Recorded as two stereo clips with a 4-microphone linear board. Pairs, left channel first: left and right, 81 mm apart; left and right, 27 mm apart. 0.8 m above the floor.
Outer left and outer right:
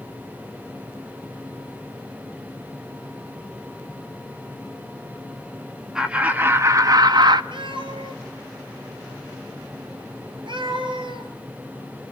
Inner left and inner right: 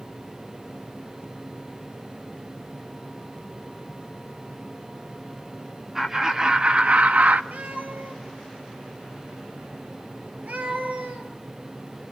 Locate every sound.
6.0 s laughter: 10° right (ahead or behind), 1.0 m; by 7.4 s 60° right (ahead or behind), 0.9 m
7.5 s a cat meowing: 75° right (ahead or behind), 3.5 m